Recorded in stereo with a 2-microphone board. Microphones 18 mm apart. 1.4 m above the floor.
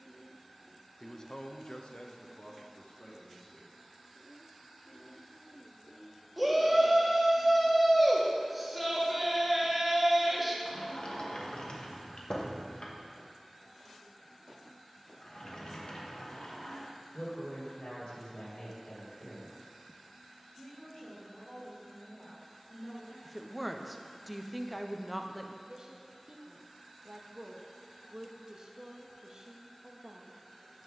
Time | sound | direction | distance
1.0 | a man speaking | 20° left (ahead or behind) | 0.5 m
6.4 | a shout | centre (ahead or behind) | 1.5 m
10.7 | a sliding door | 65° left (ahead or behind) | 1.0 m
17.1 | a woman speaking | 85° left | 3.5 m
20.6 | a woman speaking | 85° left | 3 m
23.2 | a woman speaking | centre (ahead or behind) | 0.6 m
25.7 | a woman speaking | 45° right (ahead or behind) | 1.0 m